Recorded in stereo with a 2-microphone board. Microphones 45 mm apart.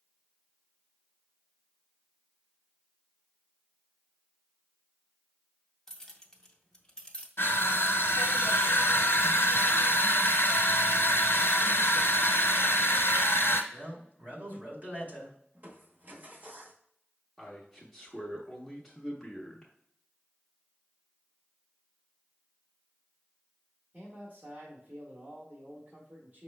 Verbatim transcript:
Rebels wrote the letter. I can swear only to the beard. Came outside and fielded all the old comfort and cheer.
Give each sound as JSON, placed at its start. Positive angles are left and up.
{"t": 5.9, "sound": "keys jangling", "side_deg": 10, "distance_m": 0.6}
{"t": 7.4, "sound": "crushing", "side_deg": 65, "distance_m": 0.9}
{"t": 13.7, "sound": "a man speaking", "side_deg": -45, "distance_m": 1.6}
{"t": 15.5, "sound": "crushing", "side_deg": -45, "distance_m": 1.1}
{"t": 17.4, "sound": "a man speaking", "side_deg": -5, "distance_m": 0.8}
{"t": 23.9, "sound": "a man speaking", "side_deg": -40, "distance_m": 1.5}